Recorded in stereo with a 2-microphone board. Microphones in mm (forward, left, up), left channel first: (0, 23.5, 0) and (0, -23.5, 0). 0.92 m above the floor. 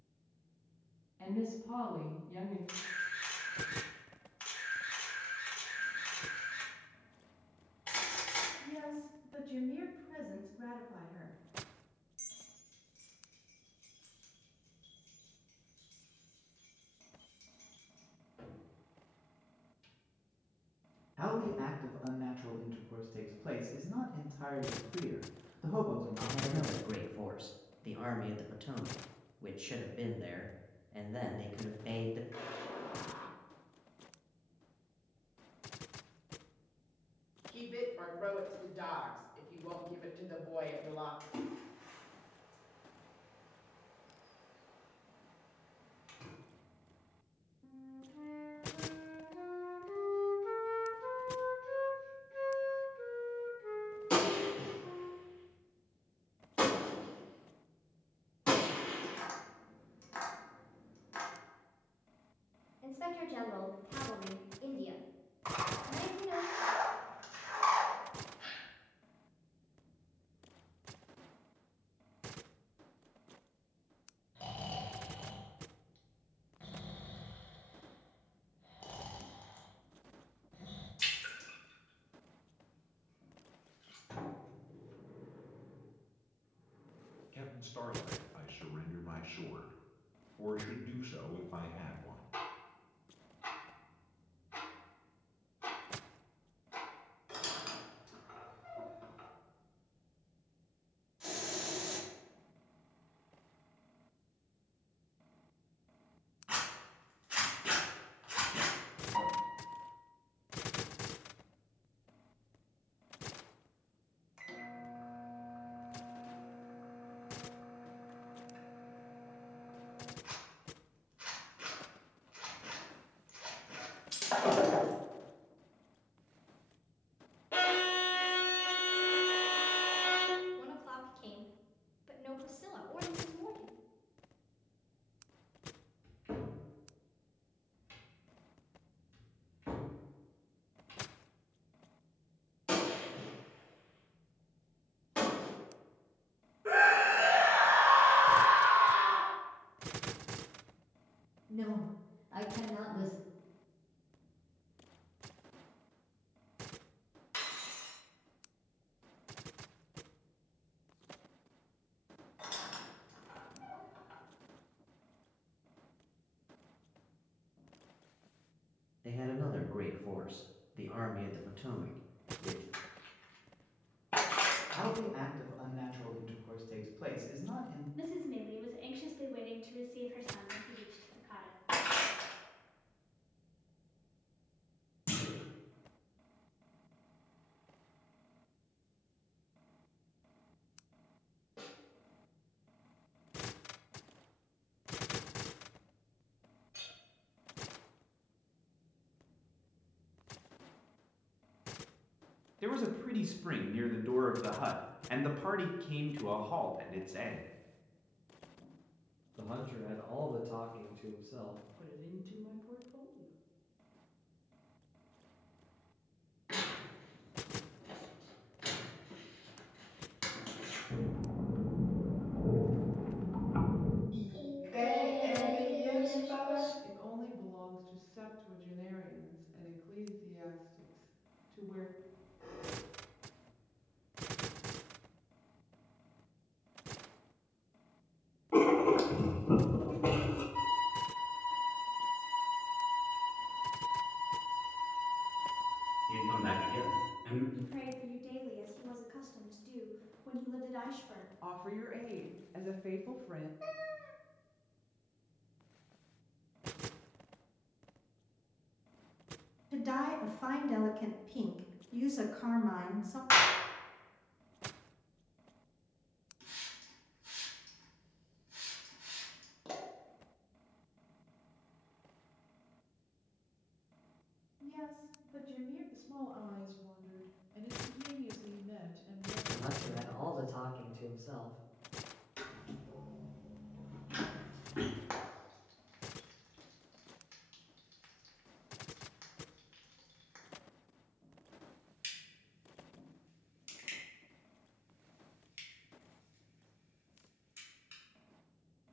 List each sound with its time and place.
1.2 s a woman speaking: 50° left (ahead or behind), 1.1 m
2.7 s a camera shutter: 30° left (ahead or behind), 0.7 m
8.6 s a woman speaking: 15° left (ahead or behind), 1.1 m
12.2 s keys jangling: 65° left (ahead or behind), 1.3 m
18.4 s a cupboard door: 5° left (ahead or behind), 1.4 m
21.2 s a man speaking: 40° right (ahead or behind), 0.7 m
26.2 s a man speaking: 20° right (ahead or behind), 0.6 m
32.3 s an explosion: 75° left (ahead or behind), 0.7 m
37.5 s a woman speaking: 25° left (ahead or behind), 1.9 m
41.2 s a splash: 25° right (ahead or behind), 1.8 m
47.6 s a flute: 5° right (ahead or behind), 0.6 m
54.1 s a gunshot: 25° left (ahead or behind), 1.3 m
59.0 s tapping: 45° left (ahead or behind), 1.0 m
62.8 s a woman speaking: 45° left (ahead or behind), 0.7 m
65.5 s a zipper: 65° right (ahead or behind), 1.0 m
68.4 s a gasp: 20° left (ahead or behind), 0.6 m
74.3 s snoring: 35° left (ahead or behind), 0.5 m
81.0 s a splash: centre (ahead or behind), 1.2 m
84.1 s a sliding door: 5° left (ahead or behind), 1.2 m
87.3 s a man speaking: 55° left (ahead or behind), 0.6 m
92.3 s ticking: 40° left (ahead or behind), 0.6 m
97.3 s a squeak: 25° right (ahead or behind), 1.2 m
101.2 s a hiss: 15° right (ahead or behind), 0.8 m
106.5 s a zipper: 25° right (ahead or behind), 1.0 m
109.1 s a piano: 15° right (ahead or behind), 0.9 m
114.4 s a microwave: 15° right (ahead or behind), 0.5 m
120.2 s a zipper: 25° right (ahead or behind), 0.6 m
124.1 s breaking glass: 5° left (ahead or behind), 0.9 m
127.5 s a violin: 45° left (ahead or behind), 0.6 m
130.6 s a woman speaking: 15° left (ahead or behind), 0.7 m
136.0 s a cupboard door: 50° right (ahead or behind), 0.9 m
142.7 s a gunshot: 25° left (ahead or behind), 1.3 m
146.7 s a scream: 55° right (ahead or behind), 0.6 m
151.5 s a woman speaking: 65° right (ahead or behind), 0.6 m
157.3 s cutlery clinking: 65° left (ahead or behind), 1.0 m
162.4 s a squeak: 25° right (ahead or behind), 1.3 m
169.0 s a man speaking: 35° right (ahead or behind), 0.5 m
172.7 s crushing: 40° left (ahead or behind), 0.7 m
174.7 s a man speaking: 25° right (ahead or behind), 1.2 m
177.9 s a woman speaking: 45° right (ahead or behind), 1.8 m
180.5 s crushing: 50° left (ahead or behind), 1.9 m
185.1 s a clunk: 45° left (ahead or behind), 0.7 m
191.6 s a snare drum: centre (ahead or behind), 1.4 m
196.7 s a clink: 70° right (ahead or behind), 0.9 m
202.6 s a man speaking: 25° right (ahead or behind), 0.6 m
209.4 s a man speaking: 40° right (ahead or behind), 0.5 m
211.8 s a woman speaking: 65° right (ahead or behind), 0.9 m
216.5 s tearing paper: 20° left (ahead or behind), 1.5 m
220.9 s breathing: 5° left (ahead or behind), 0.7 m
224.1 s singing: 15° right (ahead or behind), 1.4 m
226.8 s a woman speaking: 5° left (ahead or behind), 1.2 m
232.0 s a squeak: 60° left (ahead or behind), 1.5 m
238.5 s writing: 50° left (ahead or behind), 0.5 m
240.5 s a violin: 30° left (ahead or behind), 1.3 m
246.1 s a man speaking: 25° right (ahead or behind), 1.6 m
247.5 s a woman speaking: 5° left (ahead or behind), 1.2 m
251.4 s a woman speaking: 30° right (ahead or behind), 0.6 m
253.6 s a cat meowing: 10° left (ahead or behind), 0.8 m
259.7 s a woman speaking: 5° right (ahead or behind), 0.8 m
263.3 s a clap: 60° left (ahead or behind), 1.0 m
266.4 s a hiss: 50° right (ahead or behind), 1.2 m
269.6 s a pop: 15° right (ahead or behind), 1.0 m
274.6 s a woman speaking: 20° left (ahead or behind), 1.0 m
275.9 s a woman speaking: 60° right (ahead or behind), 0.8 m
279.5 s a man speaking: 55° right (ahead or behind), 1.6 m
282.4 s footsteps: 30° left (ahead or behind), 1.0 m; by 284.9 s 55° right (ahead or behind), 1.6 m
285.1 s frying: 50° right (ahead or behind), 0.9 m
292.0 s a crack: 50° right (ahead or behind), 1.0 m